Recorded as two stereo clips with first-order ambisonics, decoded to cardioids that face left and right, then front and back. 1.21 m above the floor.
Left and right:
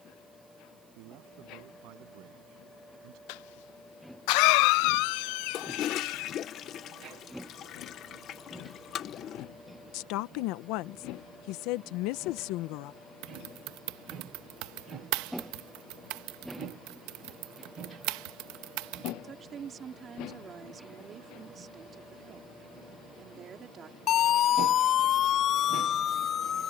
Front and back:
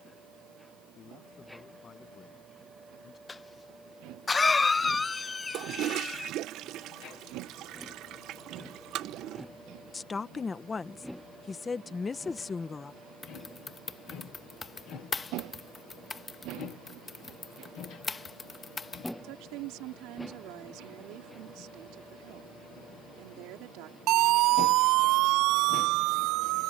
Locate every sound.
0.9 s a man speaking: 70° right
3.3 s a cough: 80° left
5.5 s a toilet flushing: 140° left
9.9 s a woman speaking: 75° left
13.2 s typing on a keyboard: 75° right
19.2 s a woman speaking: 155° right
24.1 s a siren: 140° left; by 26.7 s 155° left